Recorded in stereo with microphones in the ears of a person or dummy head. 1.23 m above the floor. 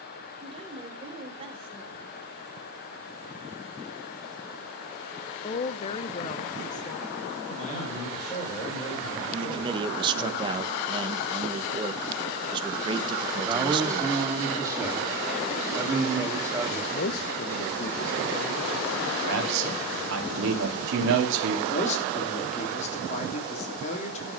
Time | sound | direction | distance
0.4 | a woman speaking | 25° right (ahead or behind) | 4 m
5.4 | a woman speaking | 30° left (ahead or behind) | 0.7 m
7.5 | a man speaking | 35° left (ahead or behind) | 6 m
9.3 | a man speaking | 25° right (ahead or behind) | 1.4 m
13.4 | a man speaking | 20° right (ahead or behind) | 3 m
16.9 | a man speaking | 60° left (ahead or behind) | 0.9 m
19.2 | a man speaking | 60° right (ahead or behind) | 2.5 m
21.7 | a man speaking | 40° left (ahead or behind) | 3.5 m